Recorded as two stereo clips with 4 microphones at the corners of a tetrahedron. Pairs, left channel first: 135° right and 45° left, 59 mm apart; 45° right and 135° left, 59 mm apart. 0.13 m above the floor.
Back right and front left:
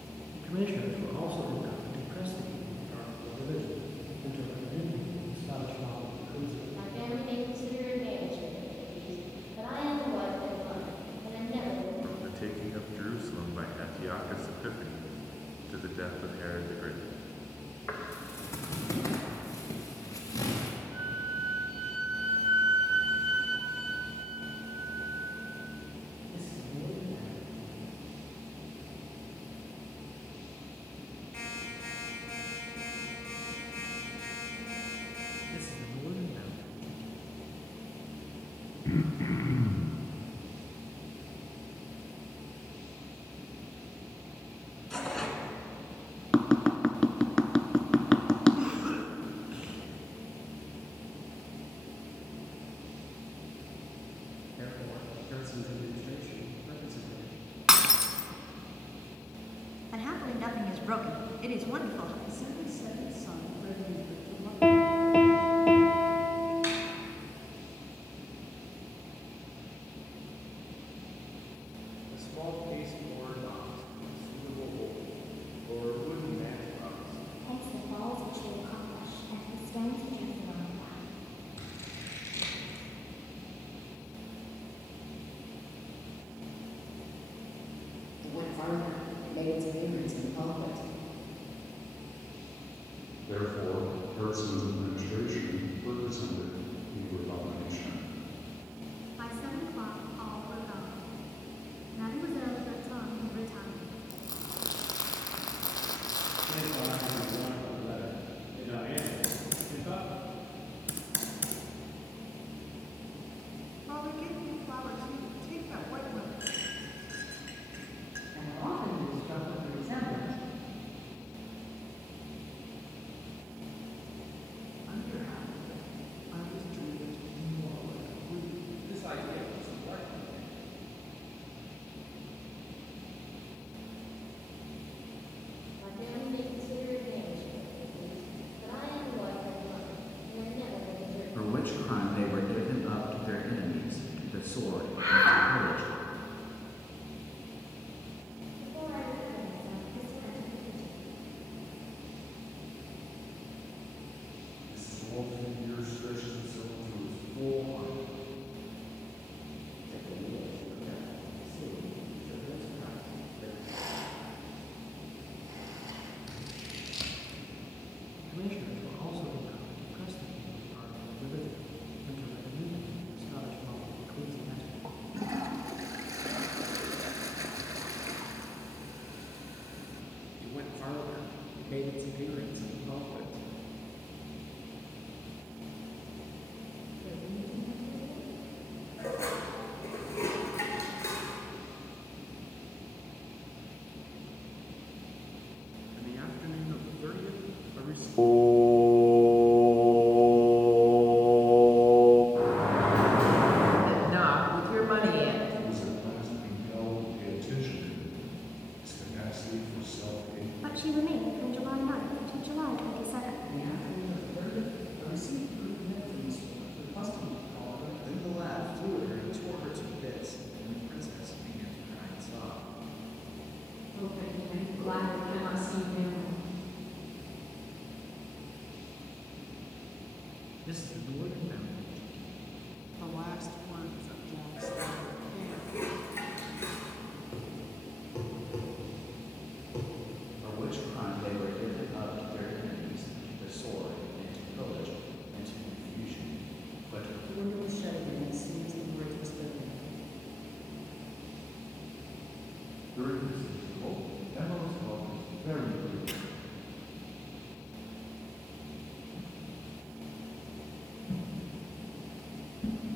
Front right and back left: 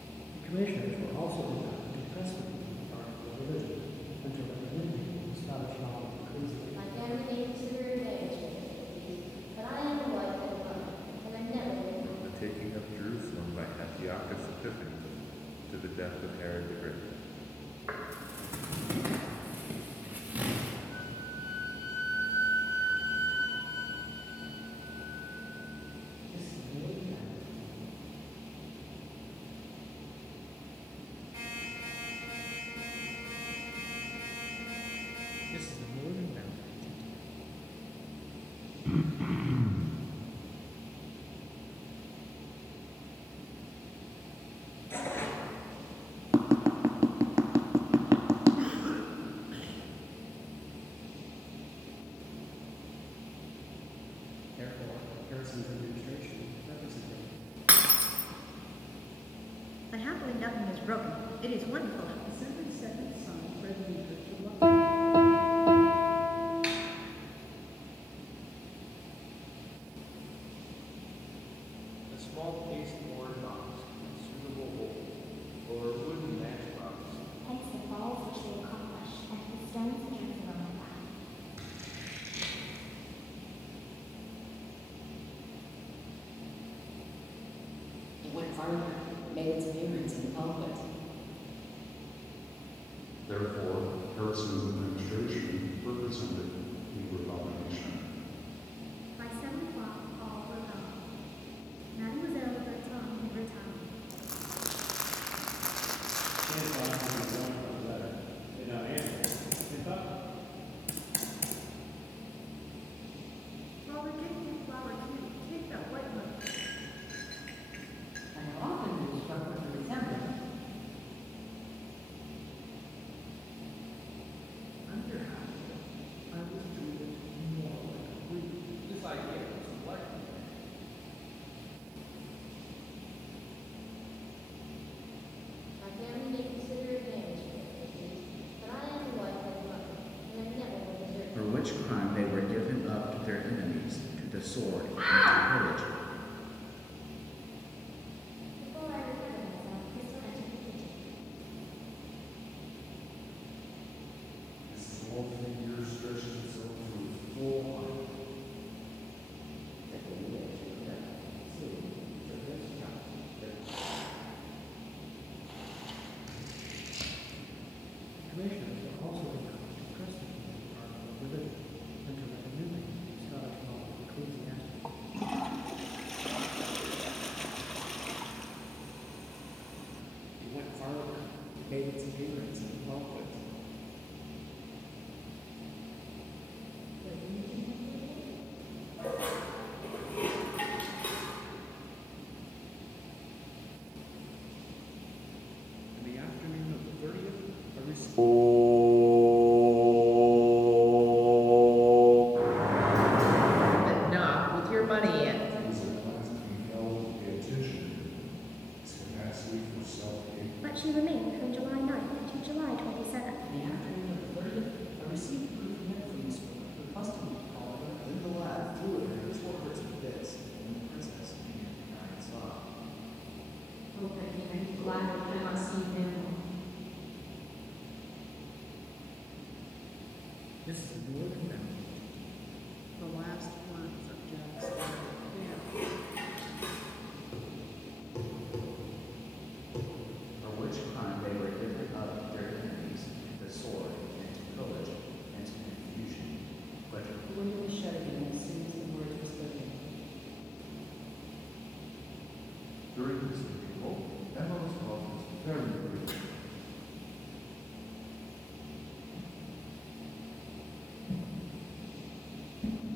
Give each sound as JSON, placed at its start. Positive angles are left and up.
{"t": 0.3, "sound": "a man speaking", "azimuth_deg": -5, "distance_m": 2.0}
{"t": 6.8, "sound": "a woman speaking", "azimuth_deg": 120, "distance_m": 4.5}
{"t": 12.0, "sound": "a man speaking", "azimuth_deg": -45, "distance_m": 1.6}
{"t": 17.9, "sound": "footsteps", "azimuth_deg": 175, "distance_m": 3.0}
{"t": 20.9, "sound": "a flute", "azimuth_deg": -60, "distance_m": 2.0}
{"t": 26.3, "sound": "a man speaking", "azimuth_deg": 100, "distance_m": 3.5}
{"t": 31.3, "sound": "an alarm clock", "azimuth_deg": 150, "distance_m": 5.0}
{"t": 35.5, "sound": "a man speaking", "azimuth_deg": -155, "distance_m": 1.3}
{"t": 38.9, "sound": "throat clearing", "azimuth_deg": -145, "distance_m": 0.6}
{"t": 44.9, "sound": "tearing paper", "azimuth_deg": -60, "distance_m": 1.7}
{"t": 46.3, "sound": "tapping", "azimuth_deg": 150, "distance_m": 0.5}
{"t": 48.6, "sound": "a cough", "azimuth_deg": 95, "distance_m": 1.4}
{"t": 54.6, "sound": "a man speaking", "azimuth_deg": -120, "distance_m": 1.6}
{"t": 57.7, "sound": "breaking glass", "azimuth_deg": 120, "distance_m": 0.7}
{"t": 59.9, "sound": "a woman speaking", "azimuth_deg": -15, "distance_m": 1.1}
{"t": 62.2, "sound": "a woman speaking", "azimuth_deg": 135, "distance_m": 1.4}
{"t": 64.6, "sound": "a piano", "azimuth_deg": 150, "distance_m": 0.8}
{"t": 66.6, "sound": "a snare drum", "azimuth_deg": 70, "distance_m": 2.0}
{"t": 72.1, "sound": "a man speaking", "azimuth_deg": -125, "distance_m": 2.5}
{"t": 77.4, "sound": "a woman speaking", "azimuth_deg": -115, "distance_m": 4.0}
{"t": 81.6, "sound": "scissors", "azimuth_deg": 180, "distance_m": 2.0}
{"t": 88.2, "sound": "a woman speaking", "azimuth_deg": -140, "distance_m": 3.5}
{"t": 93.3, "sound": "a man speaking", "azimuth_deg": -115, "distance_m": 4.0}
{"t": 99.2, "sound": "a woman speaking", "azimuth_deg": 120, "distance_m": 1.8}
{"t": 104.1, "sound": "crumpling", "azimuth_deg": -130, "distance_m": 0.9}
{"t": 106.5, "sound": "a man speaking", "azimuth_deg": 110, "distance_m": 2.5}
{"t": 109.0, "sound": "typing on a keyboard", "azimuth_deg": 95, "distance_m": 1.3}
{"t": 113.9, "sound": "a woman speaking", "azimuth_deg": -45, "distance_m": 1.7}
{"t": 116.4, "sound": "a clink", "azimuth_deg": 20, "distance_m": 1.5}
{"t": 118.3, "sound": "a man speaking", "azimuth_deg": 70, "distance_m": 3.5}
{"t": 124.9, "sound": "a woman speaking", "azimuth_deg": 120, "distance_m": 1.7}
{"t": 128.8, "sound": "a man speaking", "azimuth_deg": 70, "distance_m": 3.5}
{"t": 135.8, "sound": "a woman speaking", "azimuth_deg": -125, "distance_m": 4.0}
{"t": 141.3, "sound": "a man speaking", "azimuth_deg": -135, "distance_m": 1.5}
{"t": 145.0, "sound": "a shout", "azimuth_deg": 55, "distance_m": 3.5}
{"t": 148.6, "sound": "a woman speaking", "azimuth_deg": 65, "distance_m": 3.0}
{"t": 154.7, "sound": "a man speaking", "azimuth_deg": -75, "distance_m": 5.0}
{"t": 159.8, "sound": "a man speaking", "azimuth_deg": -170, "distance_m": 1.9}
{"t": 163.6, "sound": "a rattle", "azimuth_deg": 40, "distance_m": 1.5}
{"t": 166.3, "sound": "scissors", "azimuth_deg": 130, "distance_m": 2.5}
{"t": 168.2, "sound": "a man speaking", "azimuth_deg": 110, "distance_m": 1.4}
{"t": 174.8, "sound": "a toilet flushing", "azimuth_deg": 40, "distance_m": 0.7}
{"t": 180.4, "sound": "a woman speaking", "azimuth_deg": 170, "distance_m": 1.9}
{"t": 187.0, "sound": "a woman speaking", "azimuth_deg": 160, "distance_m": 2.0}
{"t": 189.0, "sound": "dishes clattering", "azimuth_deg": -100, "distance_m": 1.8}
{"t": 196.0, "sound": "a man speaking", "azimuth_deg": 95, "distance_m": 1.4}
{"t": 198.2, "sound": "singing", "azimuth_deg": 160, "distance_m": 1.0}
{"t": 202.3, "sound": "a sliding door", "azimuth_deg": 155, "distance_m": 4.0}
{"t": 203.8, "sound": "a woman speaking", "azimuth_deg": 60, "distance_m": 1.5}
{"t": 205.5, "sound": "a man speaking", "azimuth_deg": 145, "distance_m": 2.5}
{"t": 210.6, "sound": "a woman speaking", "azimuth_deg": 85, "distance_m": 1.4}
{"t": 213.4, "sound": "a man speaking", "azimuth_deg": -140, "distance_m": 3.5}
{"t": 218.0, "sound": "a man speaking", "azimuth_deg": -45, "distance_m": 3.0}
{"t": 223.9, "sound": "a woman speaking", "azimuth_deg": -85, "distance_m": 5.5}
{"t": 230.7, "sound": "a man speaking", "azimuth_deg": 110, "distance_m": 1.4}
{"t": 233.0, "sound": "a woman speaking", "azimuth_deg": -75, "distance_m": 1.2}
{"t": 234.6, "sound": "dishes clattering", "azimuth_deg": -95, "distance_m": 1.4}
{"t": 237.3, "sound": "a thud", "azimuth_deg": -85, "distance_m": 4.0}
{"t": 240.4, "sound": "a man speaking", "azimuth_deg": -35, "distance_m": 4.0}
{"t": 247.3, "sound": "a woman speaking", "azimuth_deg": 70, "distance_m": 2.5}
{"t": 252.9, "sound": "a man speaking", "azimuth_deg": -70, "distance_m": 4.0}
{"t": 256.1, "sound": "chopping", "azimuth_deg": -50, "distance_m": 1.6}
{"t": 259.2, "sound": "a whoosh", "azimuth_deg": -95, "distance_m": 1.8}